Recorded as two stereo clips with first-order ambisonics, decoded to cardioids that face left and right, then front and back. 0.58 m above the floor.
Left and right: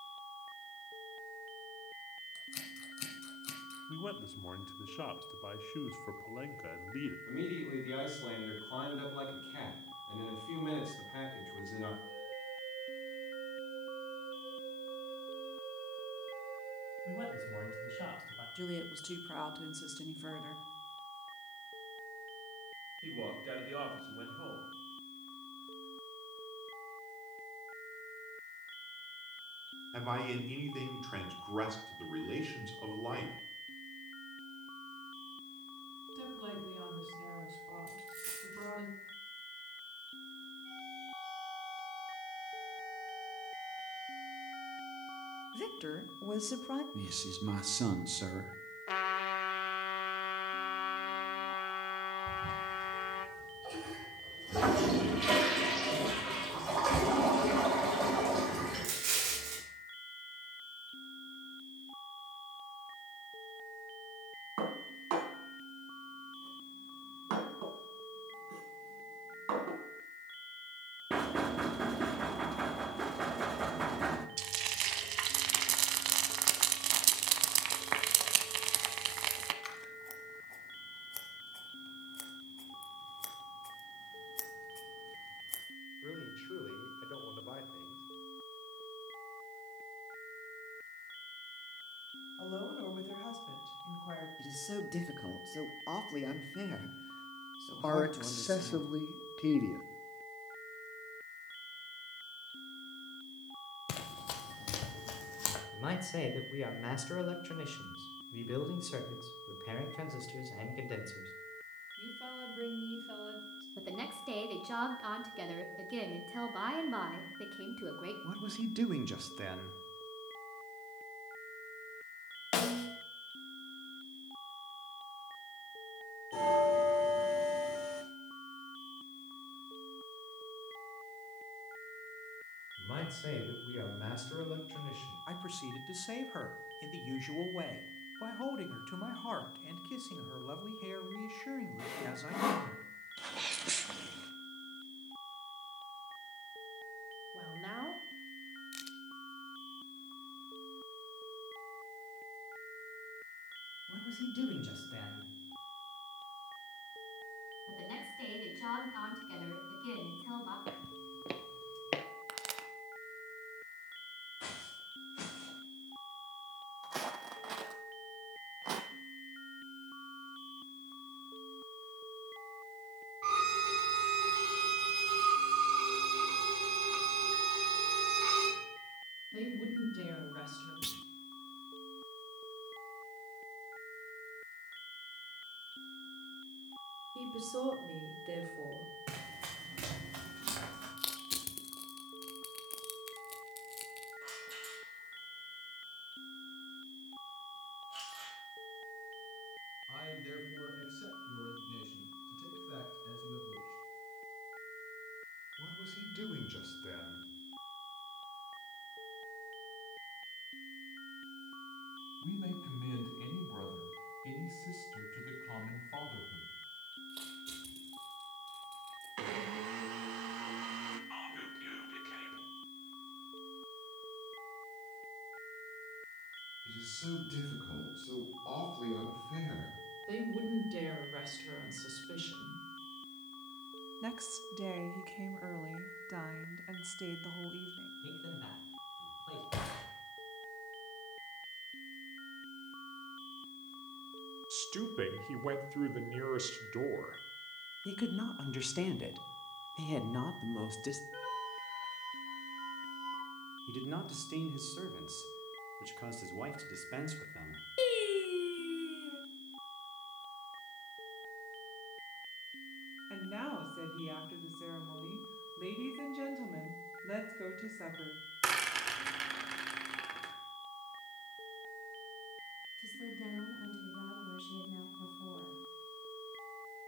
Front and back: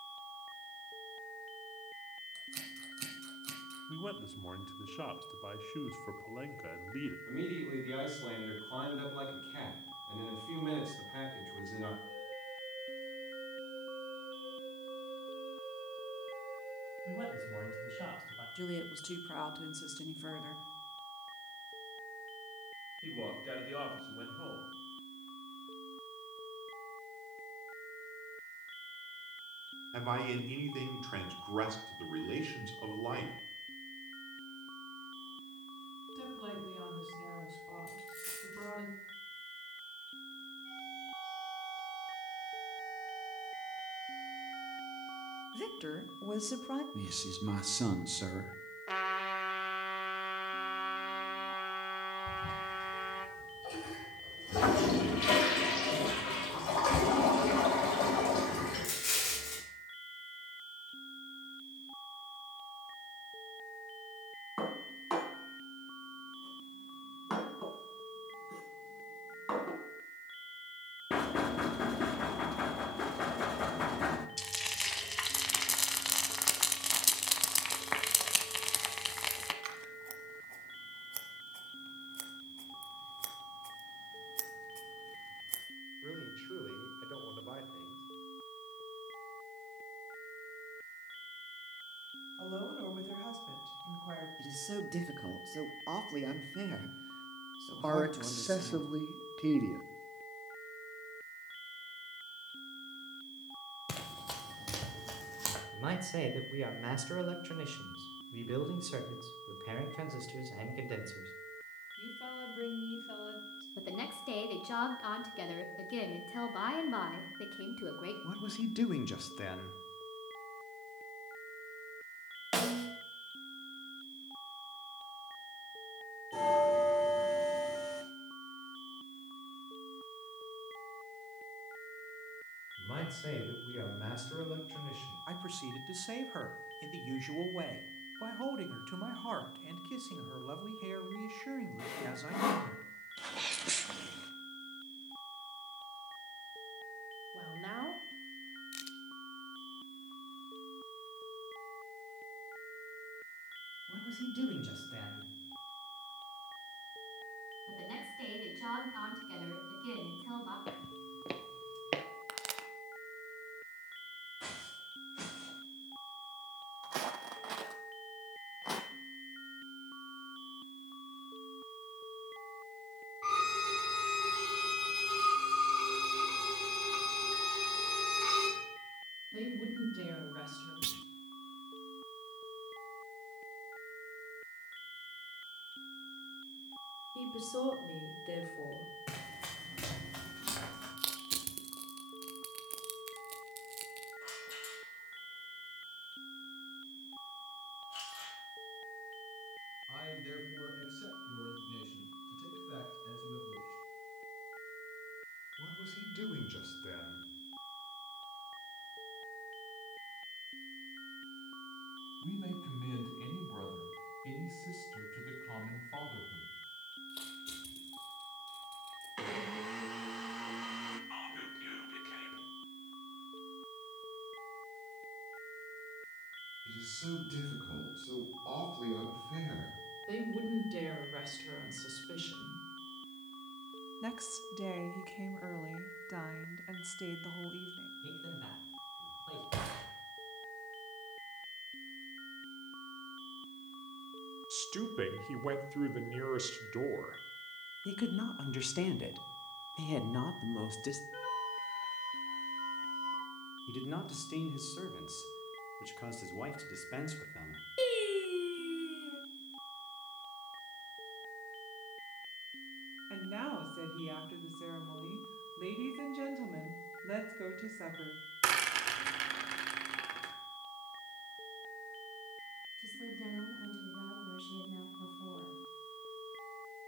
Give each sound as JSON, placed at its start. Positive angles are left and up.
{"t": 2.4, "sound": "scissors", "azimuth_deg": 120, "distance_m": 1.7}
{"t": 3.9, "sound": "a man speaking", "azimuth_deg": 85, "distance_m": 0.6}
{"t": 7.2, "sound": "a man speaking", "azimuth_deg": 110, "distance_m": 4.5}
{"t": 12.0, "sound": "a flute", "azimuth_deg": 110, "distance_m": 5.0}
{"t": 17.1, "sound": "a man speaking", "azimuth_deg": 75, "distance_m": 4.5}
{"t": 18.6, "sound": "a woman speaking", "azimuth_deg": 15, "distance_m": 0.9}
{"t": 23.0, "sound": "a man speaking", "azimuth_deg": -85, "distance_m": 3.0}
{"t": 29.9, "sound": "a man speaking", "azimuth_deg": -165, "distance_m": 1.9}
{"t": 36.1, "sound": "a woman speaking", "azimuth_deg": -90, "distance_m": 4.5}
{"t": 37.9, "sound": "a dropped coin", "azimuth_deg": -95, "distance_m": 4.5}
{"t": 40.6, "sound": "a violin", "azimuth_deg": 130, "distance_m": 4.0}
{"t": 45.5, "sound": "a woman speaking", "azimuth_deg": 60, "distance_m": 0.8}
{"t": 46.9, "sound": "a man speaking", "azimuth_deg": -115, "distance_m": 0.7}
{"t": 48.9, "sound": "a trumpet", "azimuth_deg": 90, "distance_m": 1.1}
{"t": 52.3, "sound": "a toilet flushing", "azimuth_deg": -15, "distance_m": 4.0}
{"t": 58.8, "sound": "an explosion", "azimuth_deg": -60, "distance_m": 3.0}
{"t": 64.6, "sound": "dishes clattering", "azimuth_deg": -95, "distance_m": 4.0}
{"t": 71.1, "sound": "knocking", "azimuth_deg": -35, "distance_m": 0.7}
{"t": 74.4, "sound": "frying", "azimuth_deg": -80, "distance_m": 0.6}
{"t": 79.6, "sound": "scissors", "azimuth_deg": 165, "distance_m": 1.0}
{"t": 86.0, "sound": "a man speaking", "azimuth_deg": 125, "distance_m": 1.7}
{"t": 92.4, "sound": "a woman speaking", "azimuth_deg": 120, "distance_m": 3.0}
{"t": 94.4, "sound": "a man speaking", "azimuth_deg": 145, "distance_m": 0.6}
{"t": 97.8, "sound": "a man speaking", "azimuth_deg": 110, "distance_m": 0.6}
{"t": 103.9, "sound": "running footsteps", "azimuth_deg": 70, "distance_m": 0.9}
{"t": 105.7, "sound": "a man speaking", "azimuth_deg": 145, "distance_m": 1.6}
{"t": 112.0, "sound": "a woman speaking", "azimuth_deg": -15, "distance_m": 1.7}
{"t": 113.8, "sound": "a woman speaking", "azimuth_deg": -15, "distance_m": 0.9}
{"t": 118.2, "sound": "a man speaking", "azimuth_deg": -45, "distance_m": 0.8}
{"t": 122.5, "sound": "a snare drum", "azimuth_deg": 95, "distance_m": 1.6}
{"t": 126.3, "sound": "a bell", "azimuth_deg": 85, "distance_m": 2.5}
{"t": 132.8, "sound": "a man speaking", "azimuth_deg": 75, "distance_m": 3.0}
{"t": 135.3, "sound": "a man speaking", "azimuth_deg": 145, "distance_m": 0.8}
{"t": 141.8, "sound": "sawing", "azimuth_deg": 35, "distance_m": 1.0}
{"t": 143.2, "sound": "a sneeze", "azimuth_deg": -130, "distance_m": 0.7}
{"t": 147.3, "sound": "a woman speaking", "azimuth_deg": -160, "distance_m": 1.2}
{"t": 148.7, "sound": "a crack", "azimuth_deg": 20, "distance_m": 0.5}
{"t": 153.9, "sound": "a man speaking", "azimuth_deg": 90, "distance_m": 3.5}
{"t": 157.7, "sound": "a woman speaking", "azimuth_deg": 85, "distance_m": 5.5}
{"t": 160.7, "sound": "footsteps", "azimuth_deg": -70, "distance_m": 1.0}
{"t": 162.3, "sound": "a pop", "azimuth_deg": -135, "distance_m": 0.6}
{"t": 164.4, "sound": "footsteps", "azimuth_deg": 90, "distance_m": 3.0}
{"t": 166.8, "sound": "footsteps", "azimuth_deg": -160, "distance_m": 1.0}
{"t": 173.2, "sound": "a violin", "azimuth_deg": -85, "distance_m": 4.5}
{"t": 179.3, "sound": "a woman speaking", "azimuth_deg": 100, "distance_m": 4.5}
{"t": 180.8, "sound": "a clunk", "azimuth_deg": -175, "distance_m": 0.5}
{"t": 187.2, "sound": "a woman speaking", "azimuth_deg": -50, "distance_m": 1.9}
{"t": 189.1, "sound": "running footsteps", "azimuth_deg": -65, "distance_m": 2.5}
{"t": 191.0, "sound": "crushing", "azimuth_deg": 155, "distance_m": 0.7}
{"t": 194.2, "sound": "a rattle", "azimuth_deg": -15, "distance_m": 3.0}
{"t": 199.9, "sound": "a man speaking", "azimuth_deg": 80, "distance_m": 5.5}
{"t": 205.6, "sound": "a man speaking", "azimuth_deg": 20, "distance_m": 1.9}
{"t": 212.2, "sound": "a man speaking", "azimuth_deg": 65, "distance_m": 4.5}
{"t": 217.1, "sound": "crushing", "azimuth_deg": -35, "distance_m": 5.0}
{"t": 219.2, "sound": "a blender", "azimuth_deg": -100, "distance_m": 0.7}
{"t": 221.1, "sound": "whispering", "azimuth_deg": 25, "distance_m": 1.2}
{"t": 226.7, "sound": "a man speaking", "azimuth_deg": 140, "distance_m": 3.5}
{"t": 230.1, "sound": "a woman speaking", "azimuth_deg": -120, "distance_m": 2.5}
{"t": 234.0, "sound": "a woman speaking", "azimuth_deg": -95, "distance_m": 0.6}
{"t": 238.0, "sound": "a man speaking", "azimuth_deg": 95, "distance_m": 5.0}
{"t": 239.5, "sound": "a gunshot", "azimuth_deg": 160, "distance_m": 2.5}
{"t": 244.5, "sound": "a man speaking", "azimuth_deg": -120, "distance_m": 0.8}
{"t": 247.8, "sound": "a woman speaking", "azimuth_deg": 20, "distance_m": 0.7}
{"t": 251.1, "sound": "a flute", "azimuth_deg": 25, "distance_m": 1.4}
{"t": 253.7, "sound": "a man speaking", "azimuth_deg": -60, "distance_m": 1.2}
{"t": 257.8, "sound": "singing", "azimuth_deg": 70, "distance_m": 1.4}
{"t": 263.1, "sound": "a woman speaking", "azimuth_deg": -165, "distance_m": 1.0}
{"t": 268.4, "sound": "a rattle", "azimuth_deg": -155, "distance_m": 1.0}
{"t": 272.8, "sound": "a woman speaking", "azimuth_deg": 80, "distance_m": 4.0}